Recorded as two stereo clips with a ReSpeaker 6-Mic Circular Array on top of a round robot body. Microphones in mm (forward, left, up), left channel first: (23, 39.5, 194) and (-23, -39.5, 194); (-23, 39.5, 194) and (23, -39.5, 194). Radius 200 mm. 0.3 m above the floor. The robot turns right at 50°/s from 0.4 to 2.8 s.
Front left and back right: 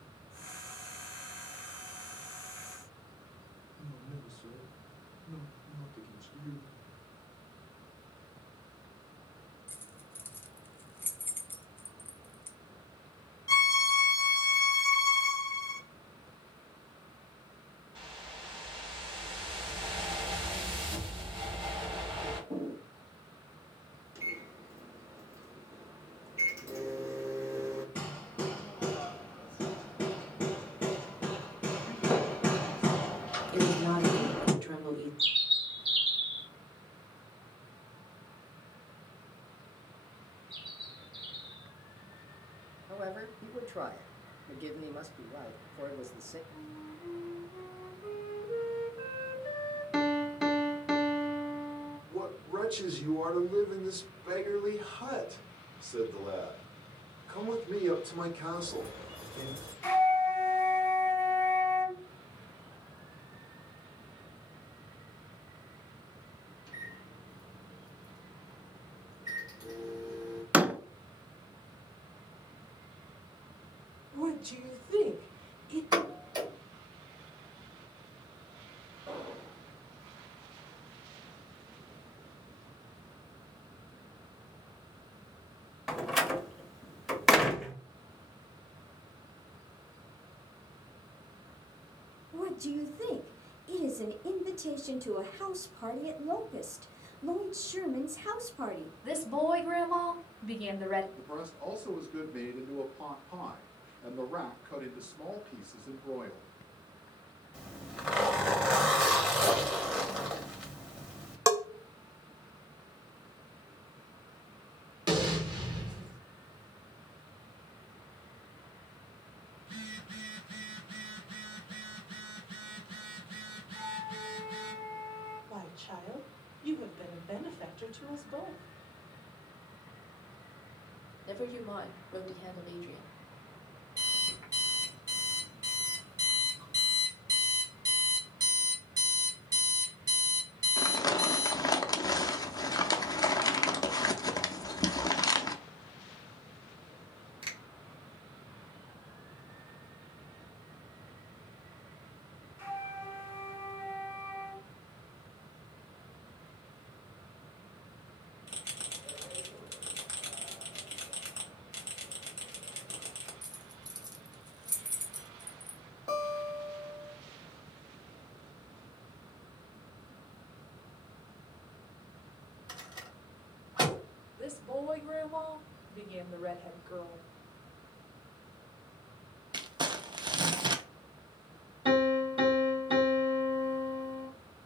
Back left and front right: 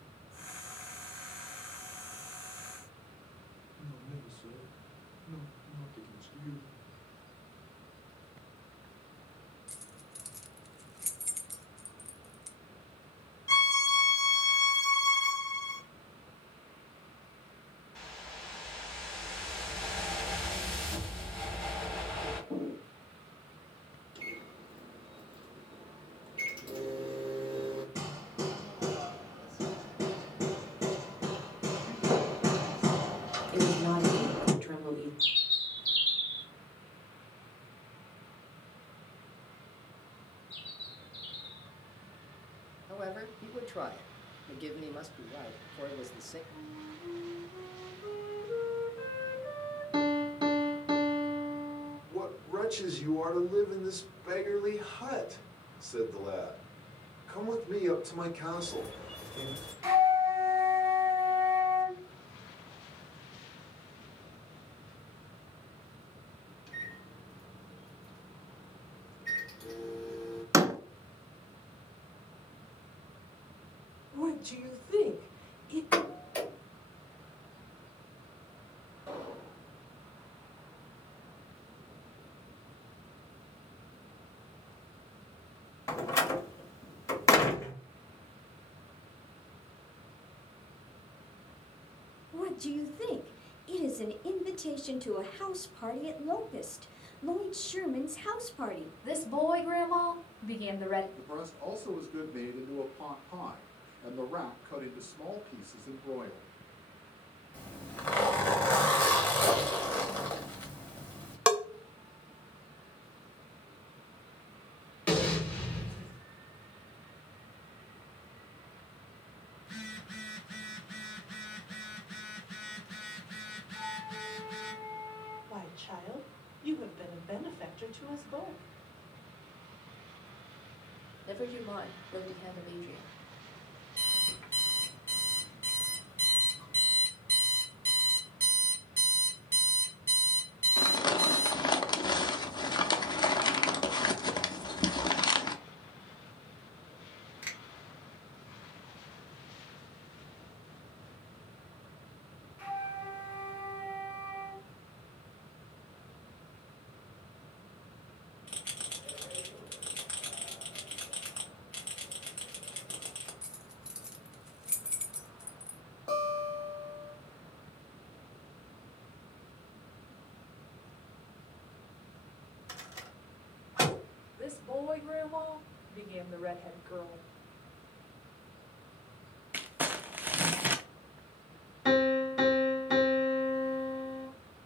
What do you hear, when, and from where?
3.8 s a man speaking: 135° right, 1.4 m
9.7 s keys jangling: 25° left, 0.7 m
13.5 s a violin: 80° left, 1.4 m
17.9 s a whoosh: 155° right, 1.1 m
22.5 s footsteps: 155° right, 1.9 m
24.1 s a microwave: 65° right, 1.0 m
27.9 s hammering: 15° right, 1.0 m
33.5 s a woman speaking: 125° right, 1.9 m
35.2 s a bird: 120° right, 1.3 m
40.5 s a bird: 165° right, 1.0 m
42.9 s a man speaking: 150° right, 0.9 m
46.5 s a flute: 155° right, 1.5 m
49.9 s a piano: 35° right, 0.6 m
52.1 s a man speaking: 145° right, 1.9 m
58.5 s a squeak: 155° right, 2.5 m
59.8 s a flute: 5° right, 1.0 m
66.7 s a microwave: 155° right, 1.6 m
70.5 s a door slam: 60° right, 0.6 m
74.1 s a woman speaking: 130° right, 2 m
75.9 s a pop: 170° right, 1.3 m
79.1 s an explosion: 115° right, 1.9 m
85.9 s a door slam: 155° left, 1.0 m
92.3 s a woman speaking: 160° right, 1.1 m
99.0 s a woman speaking: 175° left, 1.5 m
101.2 s a man speaking: 65° right, 1.3 m
107.5 s a zipper: 170° left, 1.4 m
111.5 s a bell: 125° right, 0.7 m
115.1 s an explosion: 165° right, 1.0 m
119.6 s a phone buzzing: 150° right, 0.5 m
123.7 s a flute: 130° right, 1.8 m
125.5 s a woman speaking: 135° right, 2 m
131.2 s a woman speaking: 80° left, 1.1 m
134.0 s an alarm clock: 170° right, 1.7 m
140.8 s crumpling: 95° left, 0.6 m
147.4 s a finger snap: 130° right, 1.6 m
152.6 s a flute: 110° right, 1.1 m
158.5 s a bell: 165° right, 1.7 m
163.4 s keys jangling: 140° right, 0.8 m
166.1 s a guitar: 95° right, 1.9 m
172.7 s a rattle: 110° right, 1.5 m
174.4 s a woman speaking: 135° right, 1.9 m
179.5 s crumpling: 125° right, 0.6 m
181.8 s a piano: 150° right, 1.7 m